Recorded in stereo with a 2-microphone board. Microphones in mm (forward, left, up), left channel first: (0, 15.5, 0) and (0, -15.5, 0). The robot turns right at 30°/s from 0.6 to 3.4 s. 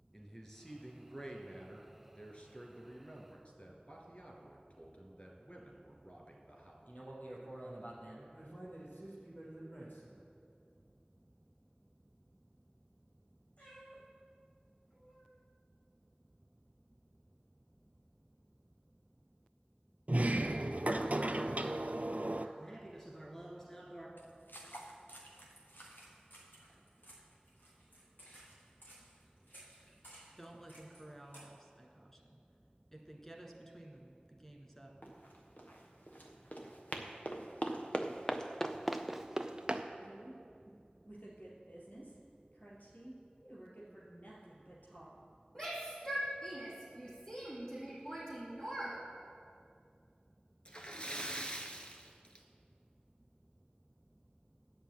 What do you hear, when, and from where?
0.1 s a man speaking: 15° left, 1.7 m; by 6.8 s 100° left, 1.7 m
6.9 s a man speaking: 65° left (ahead or behind), 3 m
8.3 s a man speaking: 65° left (ahead or behind), 3.5 m
13.6 s a cat meowing: 40° left (ahead or behind), 4.5 m
20.1 s a sliding door: 55° right (ahead or behind), 0.6 m
22.6 s a man speaking: 15° left (ahead or behind), 1.3 m
24.2 s footsteps: 85° left, 1.4 m; by 31.4 s 80° left, 9 m
30.4 s a woman speaking: 10° left (ahead or behind), 1.3 m
35.0 s running footsteps: 70° left (ahead or behind), 2.5 m; by 39.8 s 35° right (ahead or behind), 1.0 m
40.0 s a woman speaking: 60° left (ahead or behind), 2.5 m
45.5 s a shout: 25° left (ahead or behind), 3.5 m
50.6 s a splash: 35° left (ahead or behind), 1.1 m